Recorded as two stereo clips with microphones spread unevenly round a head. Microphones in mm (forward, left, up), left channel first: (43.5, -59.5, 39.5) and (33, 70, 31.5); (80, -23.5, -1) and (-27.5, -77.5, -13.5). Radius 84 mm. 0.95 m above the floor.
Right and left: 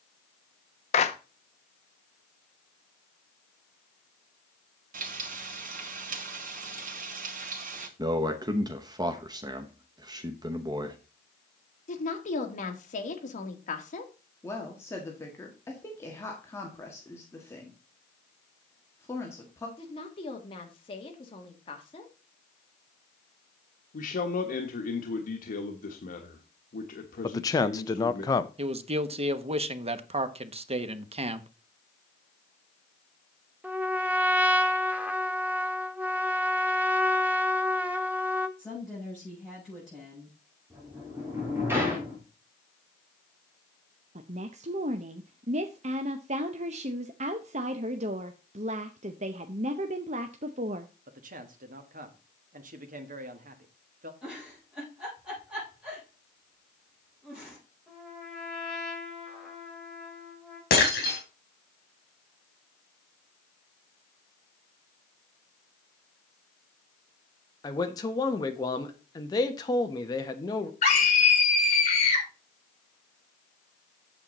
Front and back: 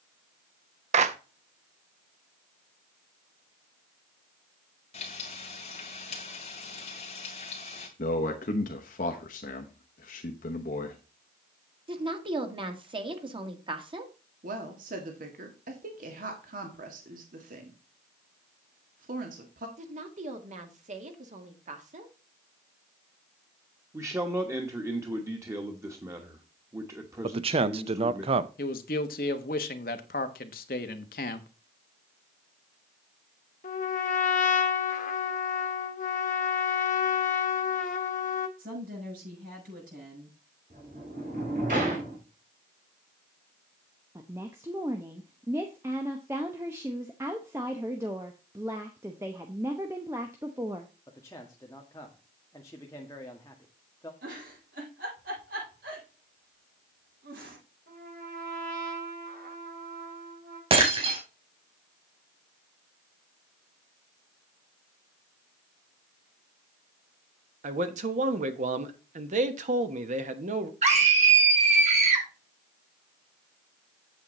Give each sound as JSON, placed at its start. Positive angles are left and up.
{"t": 0.9, "sound": "a clap", "azimuth_deg": -130, "distance_m": 1.0}
{"t": 4.9, "sound": "frying", "azimuth_deg": 80, "distance_m": 1.9}
{"t": 8.0, "sound": "a man speaking", "azimuth_deg": 40, "distance_m": 1.0}
{"t": 11.9, "sound": "a woman speaking", "azimuth_deg": -115, "distance_m": 2.0}
{"t": 14.4, "sound": "a woman speaking", "azimuth_deg": -160, "distance_m": 1.7}
{"t": 19.8, "sound": "a woman speaking", "azimuth_deg": -140, "distance_m": 2.0}
{"t": 23.9, "sound": "a man speaking", "azimuth_deg": -90, "distance_m": 1.3}
{"t": 27.2, "sound": "a man speaking", "azimuth_deg": -145, "distance_m": 0.6}
{"t": 28.6, "sound": "a man speaking", "azimuth_deg": 55, "distance_m": 1.1}
{"t": 33.6, "sound": "a trumpet", "azimuth_deg": 15, "distance_m": 1.2}
{"t": 38.6, "sound": "a woman speaking", "azimuth_deg": -170, "distance_m": 6.5}
{"t": 40.7, "sound": "a sliding door", "azimuth_deg": 170, "distance_m": 3.5}
{"t": 44.1, "sound": "a woman speaking", "azimuth_deg": 130, "distance_m": 0.6}
{"t": 51.1, "sound": "a man speaking", "azimuth_deg": 100, "distance_m": 1.7}
{"t": 54.2, "sound": "a giggle", "azimuth_deg": 180, "distance_m": 6.5}
{"t": 57.9, "sound": "a trumpet", "azimuth_deg": -175, "distance_m": 3.0}
{"t": 60.7, "sound": "breaking glass", "azimuth_deg": -115, "distance_m": 4.0}
{"t": 67.6, "sound": "a man speaking", "azimuth_deg": -150, "distance_m": 1.3}
{"t": 70.8, "sound": "a scream", "azimuth_deg": -130, "distance_m": 4.5}